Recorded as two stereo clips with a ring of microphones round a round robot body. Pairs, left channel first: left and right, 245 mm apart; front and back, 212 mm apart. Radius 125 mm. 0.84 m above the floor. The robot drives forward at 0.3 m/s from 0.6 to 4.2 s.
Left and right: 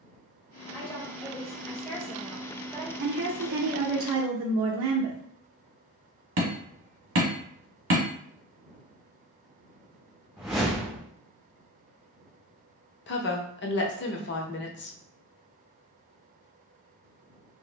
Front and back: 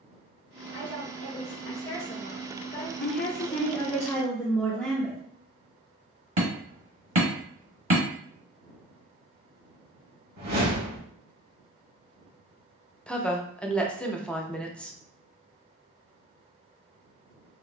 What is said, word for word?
I don't know this affair so well, but... And has he any other title than Lord Lambeth? Cover and let simmer five minutes.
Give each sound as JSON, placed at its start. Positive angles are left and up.
{"t": 0.7, "sound": "a woman speaking", "azimuth_deg": 5, "distance_m": 1.6}
{"t": 3.0, "sound": "a woman speaking", "azimuth_deg": -50, "distance_m": 0.7}
{"t": 6.4, "sound": "hammering", "azimuth_deg": -125, "distance_m": 1.1}
{"t": 10.4, "sound": "a whoosh", "azimuth_deg": 180, "distance_m": 1.2}
{"t": 13.1, "sound": "a woman speaking", "azimuth_deg": 80, "distance_m": 0.6}